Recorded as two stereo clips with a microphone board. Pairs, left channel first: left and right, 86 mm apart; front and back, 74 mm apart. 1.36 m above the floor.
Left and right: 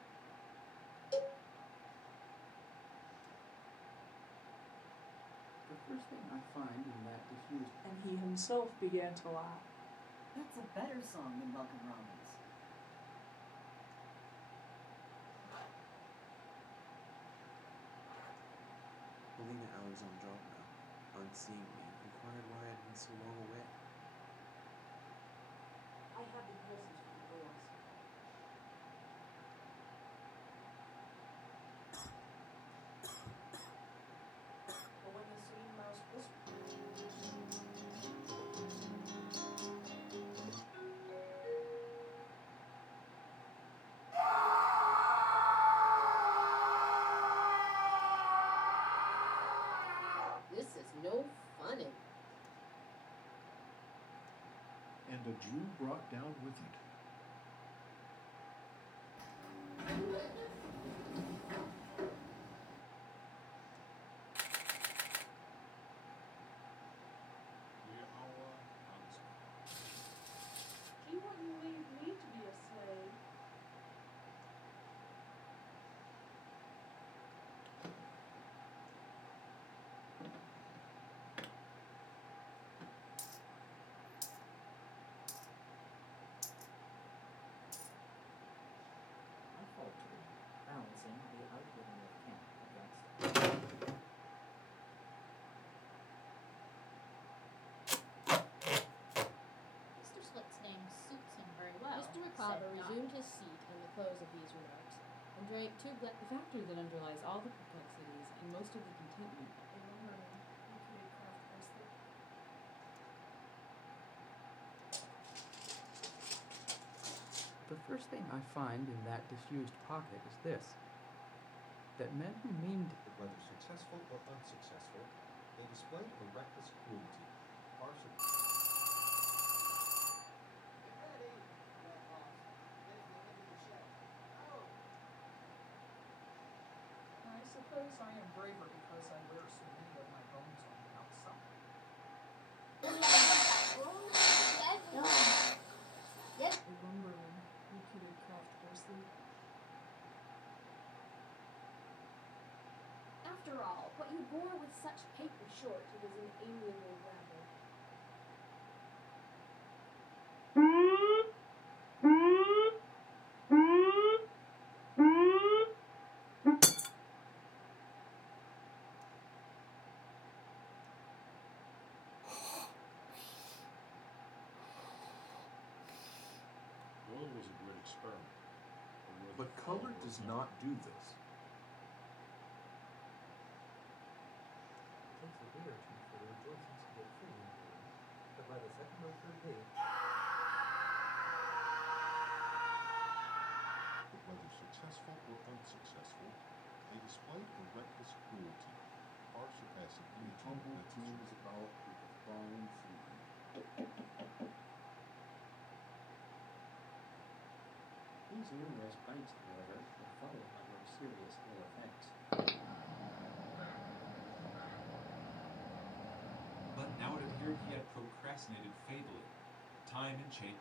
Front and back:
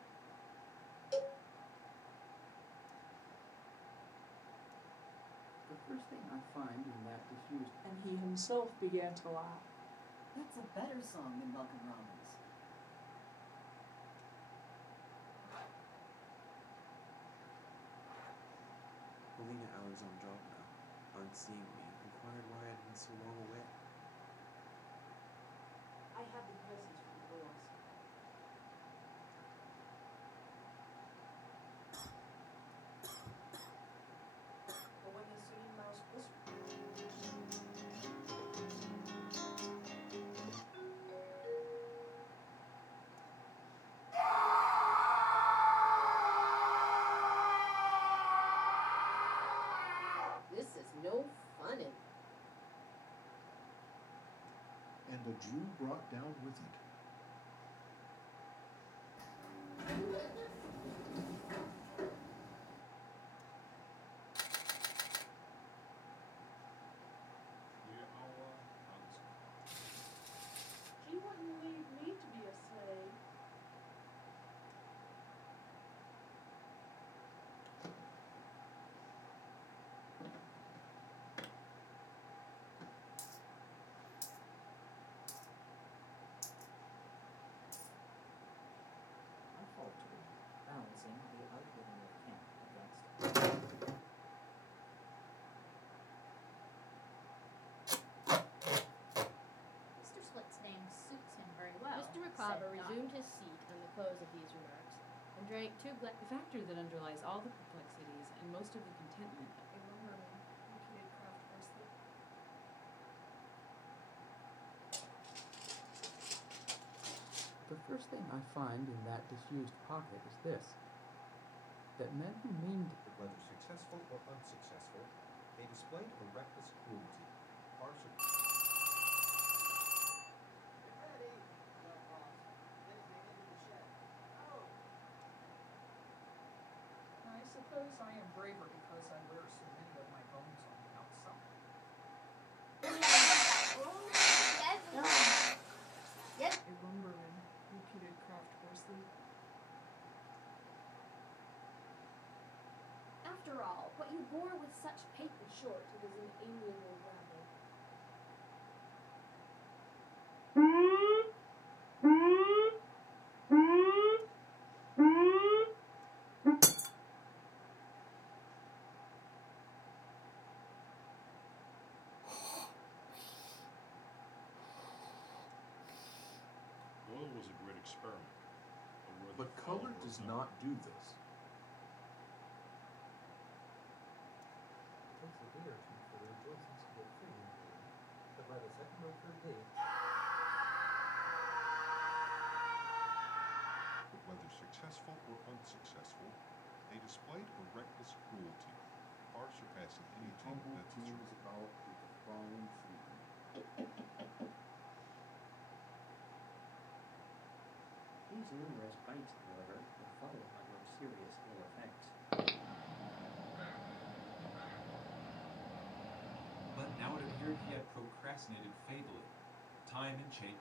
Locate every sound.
1.1 s a cowbell: 105° left, 1.7 m
5.6 s a man speaking: 115° left, 1.6 m
7.8 s a woman speaking: 145° left, 0.8 m
10.3 s a man speaking: 15° right, 1.3 m
15.4 s a zipper: 135° left, 3 m
19.4 s a man speaking: 45° right, 0.6 m
26.1 s a woman speaking: 85° left, 1.1 m
31.9 s a cough: 145° left, 0.5 m
35.0 s a woman speaking: 140° left, 2.5 m
36.5 s a guitar: 75° right, 0.6 m
40.7 s a doorbell: 130° left, 2.5 m
44.1 s a scream: 40° right, 1.1 m
50.5 s a woman speaking: 125° left, 2.5 m
55.1 s a man speaking: 20° left, 0.9 m
59.2 s a sliding door: 20° right, 1.0 m
64.3 s a camera shutter: 25° right, 0.5 m
67.8 s a man speaking: 120° left, 3 m
69.7 s crumpling: 115° left, 1.9 m
71.0 s a woman speaking: 125° left, 2.5 m
77.7 s a drawer: 20° right, 0.8 m
83.2 s a dropped coin: 5° left, 1.3 m
89.5 s a man speaking: 150° left, 2 m
93.2 s a rattle: 170° right, 0.6 m
97.9 s tape being pulled: straight behind, 0.7 m
100.0 s a woman speaking: 55° left, 0.8 m
102.0 s a woman speaking: 110° left, 0.7 m
106.2 s a woman speaking: 95° left, 0.8 m
109.7 s a woman speaking: 105° left, 1.8 m
114.9 s running footsteps: 55° right, 1.6 m; by 117.5 s 115° left, 2 m
117.6 s a man speaking: 175° left, 0.6 m
123.0 s a man speaking: 55° left, 1.0 m
128.2 s a phone ringing: 110° left, 0.9 m
130.8 s a man speaking: 130° left, 1.3 m
137.2 s a woman speaking: 115° left, 2 m
142.8 s a bird: 95° left, 0.5 m
146.7 s a woman speaking: 105° right, 0.7 m
153.2 s a woman speaking: 115° left, 1.6 m
155.4 s a woman speaking: straight ahead, 1.4 m
160.6 s an alarm: 150° left, 2.5 m
166.6 s breaking glass: 170° left, 0.6 m
172.2 s breathing: 5° right, 1.3 m
177.1 s a man speaking: 80° right, 0.9 m
179.4 s a man speaking: 40° left, 0.8 m
185.1 s a man speaking: 35° left, 1.1 m
189.7 s a scream: 140° left, 2.5 m
194.1 s a man speaking: 95° right, 0.7 m
200.2 s a man speaking: 115° left, 1.0 m
203.5 s knocking: 140° left, 3 m
208.3 s a man speaking: 120° left, 1.1 m
212.3 s breathing: 100° left, 0.7 m
216.8 s a man speaking: 120° left, 3 m